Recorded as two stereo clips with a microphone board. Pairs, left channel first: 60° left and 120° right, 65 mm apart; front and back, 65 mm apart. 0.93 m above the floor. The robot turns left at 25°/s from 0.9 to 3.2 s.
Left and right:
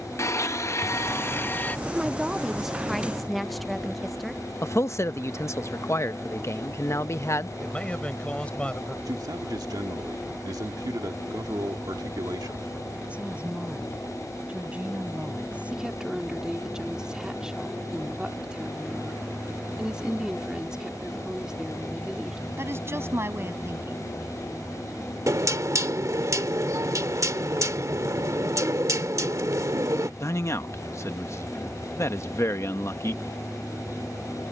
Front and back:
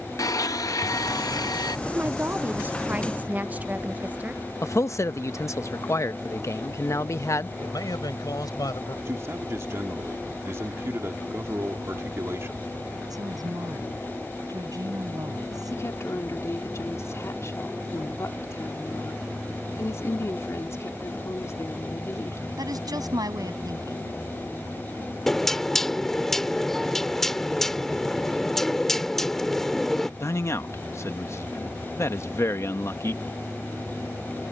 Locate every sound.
0.2 s a blender: 25° left; by 1.8 s straight ahead
1.9 s a woman speaking: 175° right; by 4.4 s 150° left
4.6 s a man speaking: 30° left
7.6 s a man speaking: 10° right
9.1 s a man speaking: 130° right
13.1 s a woman speaking: 170° left
15.7 s a woman speaking: 40° right
22.6 s a woman speaking: 165° right
25.3 s knocking: 85° right
30.2 s a man speaking: 30° left